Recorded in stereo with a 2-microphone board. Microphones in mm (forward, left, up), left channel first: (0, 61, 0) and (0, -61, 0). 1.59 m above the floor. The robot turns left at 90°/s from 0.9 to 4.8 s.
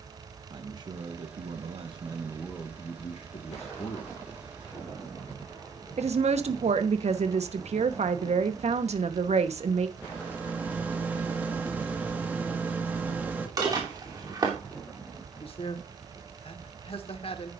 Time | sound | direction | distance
0.5 | a man speaking | 40° right | 1.2 m
6.0 | a woman speaking | 65° right (ahead or behind) | 1.0 m
10.0 | a rattle | 15° right (ahead or behind) | 1.4 m
13.6 | dishes clattering | 30° right (ahead or behind) | 3 m
15.4 | a man speaking | 50° left (ahead or behind) | 1.3 m